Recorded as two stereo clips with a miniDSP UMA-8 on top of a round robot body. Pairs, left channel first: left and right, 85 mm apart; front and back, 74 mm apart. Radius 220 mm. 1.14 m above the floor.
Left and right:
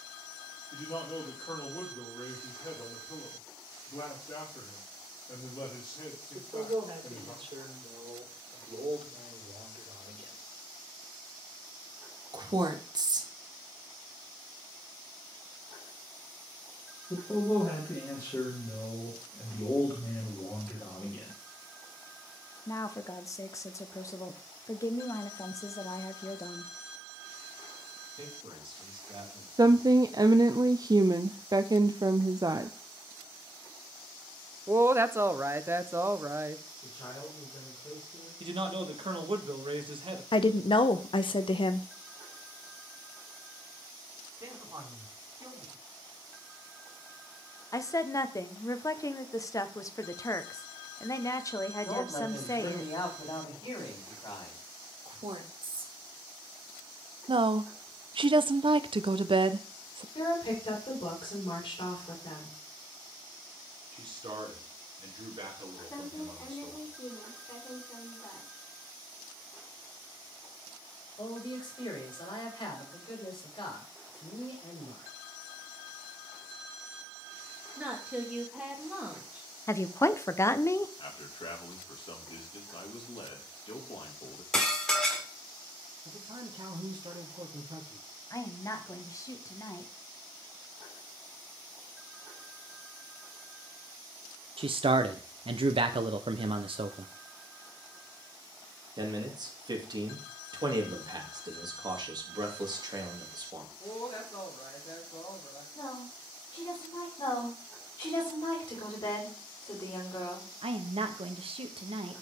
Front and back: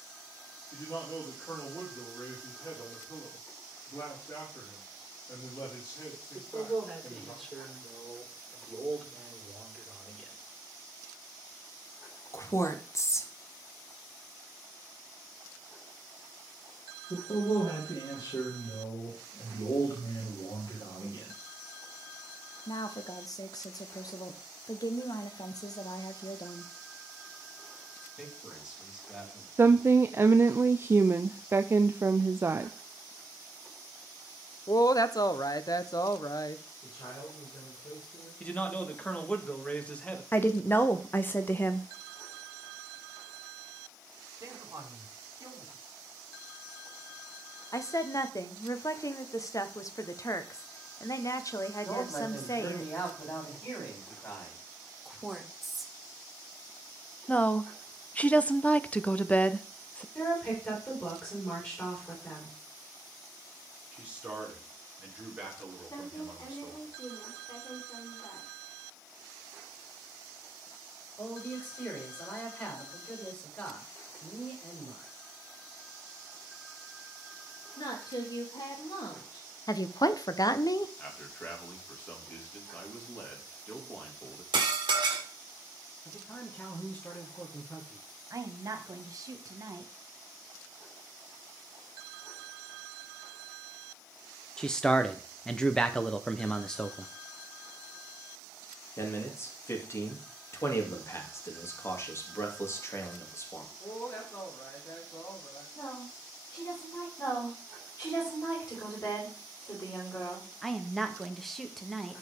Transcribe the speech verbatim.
He did not know that Colonel Woodville raised his head on the pillow, glanced after him, and then let his head kick back. We'll go have the answer, no. The old man wandered on again. Quartz. The Pogo had to answer no, and the old man wandered on again. Now, for God's sake, said Sir Percival, forgive me mine offences that I have here done. Take, for instance, that something eminently human beckoned from his eyes. Oh, that's all right, that's all right. The child was very close to it. He did not know that Colonel Woodville raised his head. I didn't know, I said to him. Stand upon me. Kill me. I said nothing, reflecting that the stuff was for the Turks, and they naturally had Don't to have some say in it. Me out without a hearing, besides. Quartz. No, she doesn't like to go to bed. Sarah picked up the books and marched off with them. She started and drew back a little from him on the soul. Oh, the experience that I have had of the goodness of God, to me and mine. Not till you've had lunch. Have you quite forgotten me? After traveling for some distance, I was led, still blindfolded. At the time Calhoun started for Kentucky. I am not going to shoot tonight. She started and drew back a little from him on the sofa. Ten minutes, fifteen, twenty of them passed in this cautious, breathless trailing of the swamp. Oh, that's all right, that's all right. No, she doesn't like, no, she doesn't like to go to bed, said the young girl. I am not going to shoot tonight.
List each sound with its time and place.
0.7 s a man speaking: 50° left, 4.5 m
6.3 s a man speaking: 90° right, 4.5 m
12.3 s a woman speaking: 50° right, 1.3 m
17.1 s a man speaking: 30° left, 3 m
22.7 s a woman speaking: 35° left, 1.0 m
28.2 s a man speaking: 100° right, 4 m
29.6 s a woman speaking: 125° right, 0.6 m
34.7 s a woman speaking: 30° right, 0.8 m
36.8 s a man speaking: 40° left, 4.5 m
38.4 s a man speaking: 70° right, 1.6 m
40.3 s a woman speaking: 65° left, 0.6 m
44.3 s a man speaking: 140° right, 4.5 m
47.7 s a woman speaking: 40° left, 1.0 m
51.9 s a man speaking: 60° left, 7.5 m
55.0 s a woman speaking: 90° right, 1.8 m
57.3 s a woman speaking: 70° right, 0.7 m
60.1 s a woman speaking: 65° left, 4.5 m
63.9 s a man speaking: 110° right, 3 m
65.9 s a woman speaking: 35° left, 5.5 m
71.2 s a man speaking: 65° left, 5 m
77.8 s a woman speaking: 5° right, 2.5 m
79.7 s a woman speaking: 35° left, 0.7 m
81.0 s a man speaking: 65° left, 2.5 m
84.5 s dishes clattering: 175° left, 1.5 m
86.0 s a man speaking: 65° right, 1.6 m
88.3 s a woman speaking: 140° left, 1.6 m
94.6 s a man speaking: 80° right, 0.7 m
99.0 s a man speaking: 50° right, 2.5 m
103.8 s a woman speaking: 55° left, 4 m
105.8 s a woman speaking: 50° left, 7 m
107.2 s a woman speaking: 55° left, 7.5 m
110.6 s a woman speaking: 85° right, 1.2 m